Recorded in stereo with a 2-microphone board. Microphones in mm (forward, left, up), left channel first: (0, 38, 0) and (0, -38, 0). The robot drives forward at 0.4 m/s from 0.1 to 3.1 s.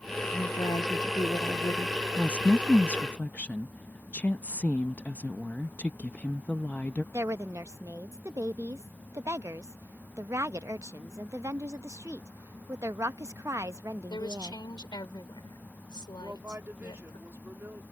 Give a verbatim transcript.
With Milton's reflection, chance seemed, as it were, to give him the lie. There were the nursemaids, the babies, the beggars, the ragged urchins, and the vendors of the street, with their raucous cries rending the air. There was change everywhere. Slight,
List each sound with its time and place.
0.3 s a woman speaking: 65° left (ahead or behind)
2.2 s a woman speaking: 20° left (ahead or behind)
7.1 s a woman speaking: 40° right (ahead or behind)
14.1 s a woman speaking: 75° left (ahead or behind)
16.2 s a woman speaking: 30° right (ahead or behind)